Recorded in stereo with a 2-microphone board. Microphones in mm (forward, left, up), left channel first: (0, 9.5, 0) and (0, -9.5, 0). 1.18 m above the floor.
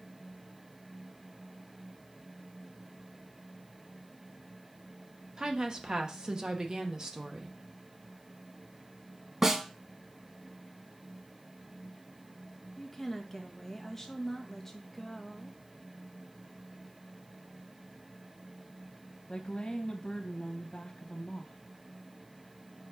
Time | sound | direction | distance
5.4 | a woman speaking | 45° right (ahead or behind) | 1.2 m
9.4 | a snare drum | 25° right (ahead or behind) | 1.2 m
12.8 | a woman speaking | 15° left (ahead or behind) | 1.5 m
19.3 | a woman speaking | 60° left (ahead or behind) | 1.1 m